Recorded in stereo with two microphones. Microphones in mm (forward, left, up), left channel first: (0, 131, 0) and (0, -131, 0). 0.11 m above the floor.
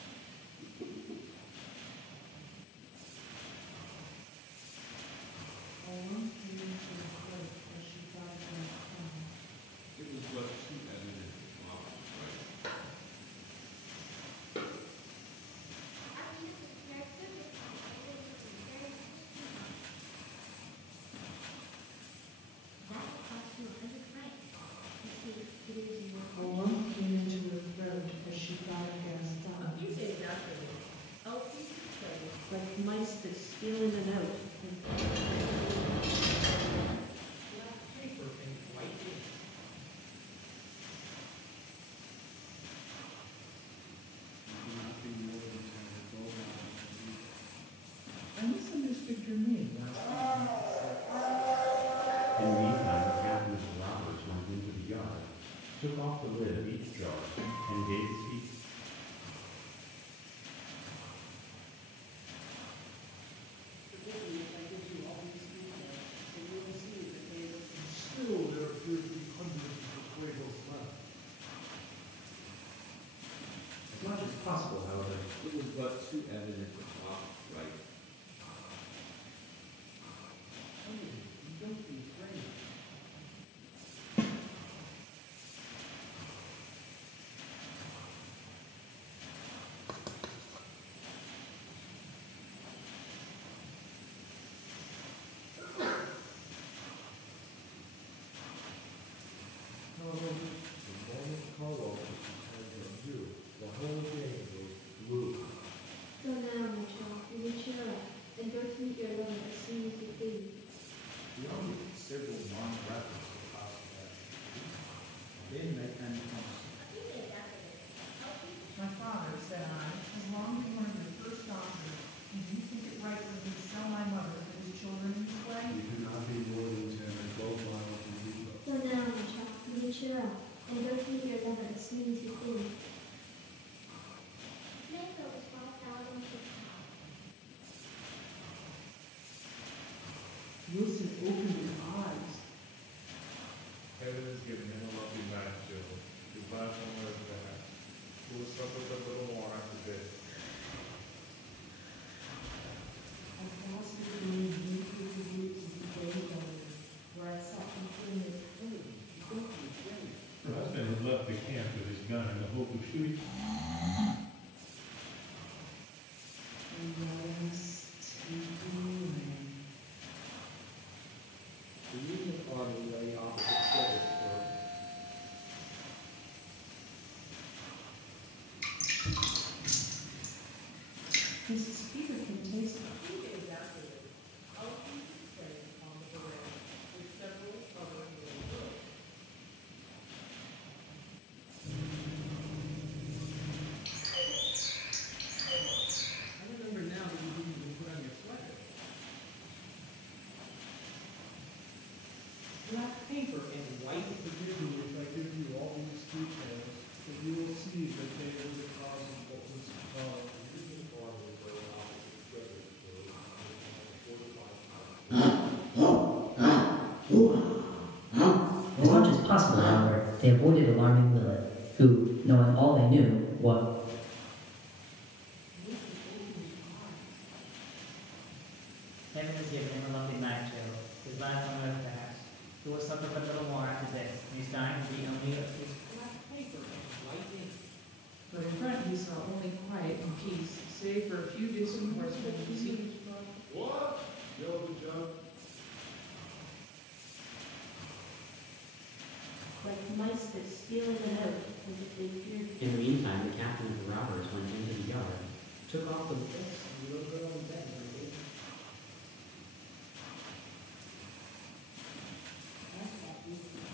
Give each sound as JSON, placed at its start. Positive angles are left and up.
{"t": 0.6, "sound": "a whoosh", "side_deg": -15, "distance_m": 0.7}
{"t": 5.8, "sound": "a woman speaking", "side_deg": -10, "distance_m": 1.8}
{"t": 10.0, "sound": "a man speaking", "side_deg": 0, "distance_m": 1.3}
{"t": 12.6, "sound": "a clap", "side_deg": 25, "distance_m": 1.6}
{"t": 16.1, "sound": "a woman speaking", "side_deg": 50, "distance_m": 1.8}
{"t": 22.8, "sound": "a woman speaking", "side_deg": 5, "distance_m": 1.2}
{"t": 26.4, "sound": "a woman speaking", "side_deg": 40, "distance_m": 1.8}
{"t": 29.6, "sound": "a woman speaking", "side_deg": 0, "distance_m": 1.2}
{"t": 32.5, "sound": "a woman speaking", "side_deg": 0, "distance_m": 1.1}
{"t": 34.8, "sound": "a dropped coin", "side_deg": -70, "distance_m": 1.7}
{"t": 37.5, "sound": "a man speaking", "side_deg": 10, "distance_m": 1.6}
{"t": 44.5, "sound": "a man speaking", "side_deg": 5, "distance_m": 1.3}
{"t": 48.4, "sound": "a woman speaking", "side_deg": -30, "distance_m": 1.5}
{"t": 49.9, "sound": "a blender", "side_deg": 30, "distance_m": 1.9}
{"t": 52.4, "sound": "a man speaking", "side_deg": 35, "distance_m": 1.4}
{"t": 57.4, "sound": "a guitar", "side_deg": 20, "distance_m": 2.0}
{"t": 63.9, "sound": "a man speaking", "side_deg": 15, "distance_m": 1.2}
{"t": 67.8, "sound": "a man speaking", "side_deg": -25, "distance_m": 1.2}
{"t": 73.9, "sound": "a man speaking", "side_deg": 35, "distance_m": 1.5}
{"t": 75.4, "sound": "a man speaking", "side_deg": -40, "distance_m": 2.0}
{"t": 80.8, "sound": "a man speaking", "side_deg": -10, "distance_m": 1.6}
{"t": 84.2, "sound": "a snare drum", "side_deg": 10, "distance_m": 0.8}
{"t": 89.9, "sound": "writing", "side_deg": -20, "distance_m": 0.6}
{"t": 95.6, "sound": "a sneeze", "side_deg": -20, "distance_m": 1.5}
{"t": 99.7, "sound": "a man speaking", "side_deg": 45, "distance_m": 2.0}
{"t": 106.2, "sound": "a woman speaking", "side_deg": 20, "distance_m": 1.1}
{"t": 111.4, "sound": "a man speaking", "side_deg": 0, "distance_m": 1.2}
{"t": 116.8, "sound": "a woman speaking", "side_deg": 15, "distance_m": 1.3}
{"t": 118.8, "sound": "a woman speaking", "side_deg": -10, "distance_m": 1.8}
{"t": 125.7, "sound": "a man speaking", "side_deg": 45, "distance_m": 2.0}
{"t": 128.7, "sound": "a woman speaking", "side_deg": 25, "distance_m": 1.4}
{"t": 134.8, "sound": "a woman speaking", "side_deg": 35, "distance_m": 1.5}
{"t": 140.7, "sound": "a woman speaking", "side_deg": -20, "distance_m": 1.2}
{"t": 144.0, "sound": "a man speaking", "side_deg": 30, "distance_m": 1.5}
{"t": 150.3, "sound": "whispering", "side_deg": 40, "distance_m": 1.8}
{"t": 153.4, "sound": "a woman speaking", "side_deg": 10, "distance_m": 2.0}
{"t": 158.6, "sound": "a man speaking", "side_deg": -35, "distance_m": 1.3}
{"t": 160.4, "sound": "a man speaking", "side_deg": -45, "distance_m": 1.7}
{"t": 163.2, "sound": "snoring", "side_deg": 0, "distance_m": 0.7}
{"t": 166.7, "sound": "a woman speaking", "side_deg": 15, "distance_m": 1.6}
{"t": 171.9, "sound": "a man speaking", "side_deg": 25, "distance_m": 2.0}
{"t": 173.4, "sound": "a doorbell", "side_deg": 10, "distance_m": 1.5}
{"t": 178.6, "sound": "dripping", "side_deg": -40, "distance_m": 0.8}
{"t": 181.5, "sound": "a woman speaking", "side_deg": -25, "distance_m": 1.3}
{"t": 182.8, "sound": "a woman speaking", "side_deg": -25, "distance_m": 1.9}
{"t": 188.4, "sound": "a cupboard door", "side_deg": 5, "distance_m": 1.2}
{"t": 191.6, "sound": "a microwave", "side_deg": 30, "distance_m": 1.1}
{"t": 193.8, "sound": "a bird", "side_deg": 65, "distance_m": 1.5}
{"t": 196.4, "sound": "a man speaking", "side_deg": 45, "distance_m": 1.5}
{"t": 202.7, "sound": "a man speaking", "side_deg": -25, "distance_m": 1.3}
{"t": 204.2, "sound": "a man speaking", "side_deg": 35, "distance_m": 1.9}
{"t": 210.3, "sound": "a man speaking", "side_deg": 20, "distance_m": 1.7}
{"t": 215.1, "sound": "a shout", "side_deg": -15, "distance_m": 1.7}
{"t": 218.8, "sound": "a man speaking", "side_deg": -15, "distance_m": 1.8}
{"t": 225.5, "sound": "a woman speaking", "side_deg": -35, "distance_m": 1.9}
{"t": 229.1, "sound": "a man speaking", "side_deg": -20, "distance_m": 1.1}
{"t": 235.9, "sound": "a man speaking", "side_deg": 15, "distance_m": 1.8}
{"t": 238.3, "sound": "a woman speaking", "side_deg": 0, "distance_m": 1.6}
{"t": 241.7, "sound": "a woman speaking", "side_deg": -20, "distance_m": 1.2}
{"t": 243.5, "sound": "a man speaking", "side_deg": -25, "distance_m": 1.5}
{"t": 249.6, "sound": "a woman speaking", "side_deg": 45, "distance_m": 1.9}
{"t": 252.6, "sound": "a man speaking", "side_deg": 20, "distance_m": 1.2}
{"t": 256.3, "sound": "a man speaking", "side_deg": -25, "distance_m": 1.7}
{"t": 262.6, "sound": "a woman speaking", "side_deg": -15, "distance_m": 1.3}